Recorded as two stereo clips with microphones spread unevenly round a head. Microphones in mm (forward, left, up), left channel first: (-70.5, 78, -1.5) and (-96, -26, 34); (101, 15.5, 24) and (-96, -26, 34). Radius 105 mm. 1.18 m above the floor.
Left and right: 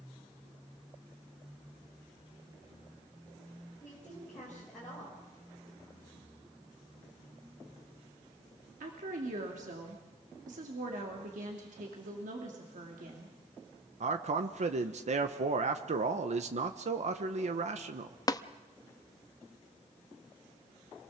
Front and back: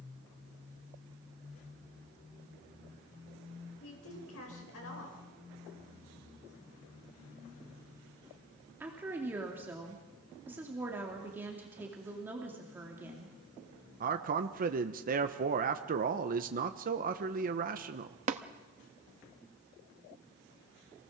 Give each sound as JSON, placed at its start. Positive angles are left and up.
{"t": 3.8, "sound": "a woman speaking", "azimuth_deg": -10, "distance_m": 4.5}
{"t": 8.8, "sound": "a woman speaking", "azimuth_deg": -90, "distance_m": 2.5}
{"t": 14.0, "sound": "a man speaking", "azimuth_deg": -125, "distance_m": 1.1}
{"t": 18.3, "sound": "tapping", "azimuth_deg": 140, "distance_m": 0.8}